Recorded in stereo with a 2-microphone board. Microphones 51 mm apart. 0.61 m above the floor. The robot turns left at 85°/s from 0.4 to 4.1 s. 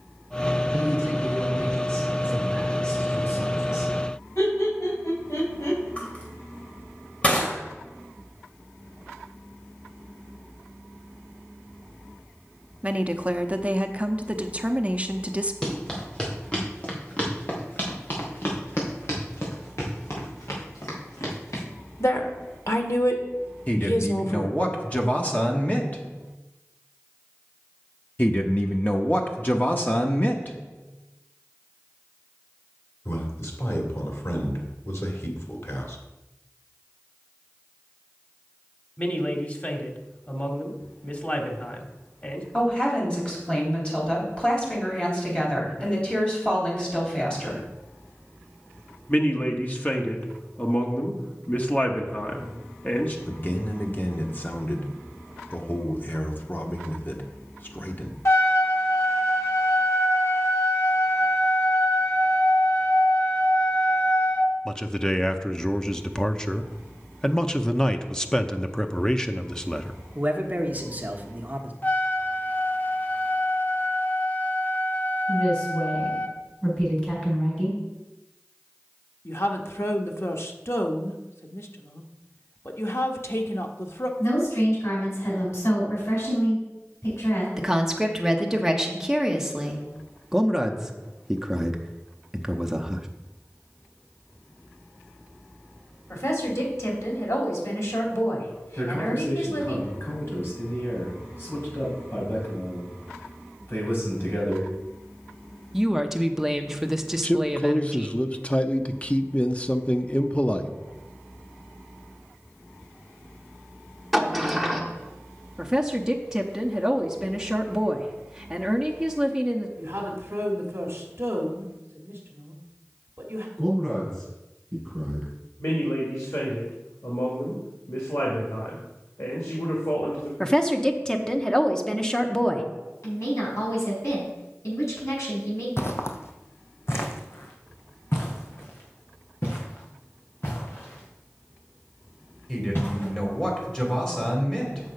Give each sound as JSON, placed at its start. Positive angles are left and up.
{"t": 0.7, "sound": "a man speaking", "side_deg": -15, "distance_m": 2.5}
{"t": 4.3, "sound": "laughter", "side_deg": 75, "distance_m": 4.0}
{"t": 6.0, "sound": "crushing", "side_deg": 25, "distance_m": 2.5}
{"t": 12.8, "sound": "a woman speaking", "side_deg": -25, "distance_m": 0.6}
{"t": 15.6, "sound": "running footsteps", "side_deg": 15, "distance_m": 4.0}
{"t": 22.0, "sound": "a woman speaking", "side_deg": 60, "distance_m": 1.4}
{"t": 23.7, "sound": "a man speaking", "side_deg": 25, "distance_m": 1.3}
{"t": 28.2, "sound": "a man speaking", "side_deg": 35, "distance_m": 0.7}
{"t": 33.0, "sound": "a man speaking", "side_deg": 60, "distance_m": 2.5}
{"t": 39.0, "sound": "a man speaking", "side_deg": 30, "distance_m": 1.6}
{"t": 42.5, "sound": "a woman speaking", "side_deg": 20, "distance_m": 3.5}
{"t": 49.1, "sound": "a man speaking", "side_deg": 30, "distance_m": 1.2}
{"t": 53.3, "sound": "a man speaking", "side_deg": 35, "distance_m": 1.3}
{"t": 58.2, "sound": "a trumpet", "side_deg": 55, "distance_m": 1.6}
{"t": 64.7, "sound": "a man speaking", "side_deg": 10, "distance_m": 0.5}
{"t": 70.2, "sound": "a man speaking", "side_deg": -30, "distance_m": 1.2}
{"t": 71.8, "sound": "a trumpet", "side_deg": 35, "distance_m": 0.7}
{"t": 75.3, "sound": "a woman speaking", "side_deg": 20, "distance_m": 4.5}
{"t": 79.2, "sound": "a woman speaking", "side_deg": 55, "distance_m": 1.1}
{"t": 84.2, "sound": "a woman speaking", "side_deg": 65, "distance_m": 5.0}
{"t": 87.6, "sound": "a woman speaking", "side_deg": -10, "distance_m": 1.1}
{"t": 90.3, "sound": "a man speaking", "side_deg": -10, "distance_m": 0.7}
{"t": 96.1, "sound": "a woman speaking", "side_deg": 65, "distance_m": 3.0}
{"t": 98.8, "sound": "a man speaking", "side_deg": 50, "distance_m": 4.5}
{"t": 105.7, "sound": "a woman speaking", "side_deg": -5, "distance_m": 0.7}
{"t": 107.2, "sound": "a man speaking", "side_deg": 20, "distance_m": 0.6}
{"t": 114.1, "sound": "a sliding door", "side_deg": 0, "distance_m": 1.1}
{"t": 115.6, "sound": "a woman speaking", "side_deg": -10, "distance_m": 0.8}
{"t": 119.8, "sound": "a woman speaking", "side_deg": -45, "distance_m": 1.5}
{"t": 123.6, "sound": "a man speaking", "side_deg": 10, "distance_m": 4.5}
{"t": 125.6, "sound": "a man speaking", "side_deg": 65, "distance_m": 1.7}
{"t": 130.4, "sound": "a woman speaking", "side_deg": 15, "distance_m": 0.9}
{"t": 133.0, "sound": "a woman speaking", "side_deg": 70, "distance_m": 5.0}
{"t": 135.8, "sound": "footsteps", "side_deg": 55, "distance_m": 1.0}
{"t": 142.5, "sound": "a man speaking", "side_deg": 15, "distance_m": 3.0}